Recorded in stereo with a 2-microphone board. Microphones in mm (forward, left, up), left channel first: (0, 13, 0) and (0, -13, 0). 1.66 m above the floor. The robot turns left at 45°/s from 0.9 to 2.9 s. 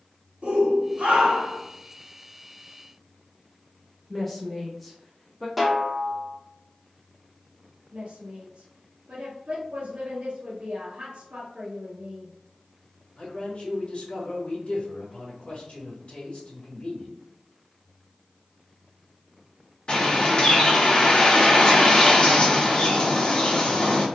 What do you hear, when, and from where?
0.4 s a shout: 65° right, 1.4 m; by 1.6 s 95° right, 1.4 m
4.1 s a woman speaking: 5° left (ahead or behind), 0.6 m
5.6 s a snare drum: 5° right (ahead or behind), 0.6 m
7.9 s a woman speaking: 50° right (ahead or behind), 1.1 m
13.2 s a man speaking: 55° left (ahead or behind), 1.8 m
19.9 s a bird: 40° left (ahead or behind), 1.3 m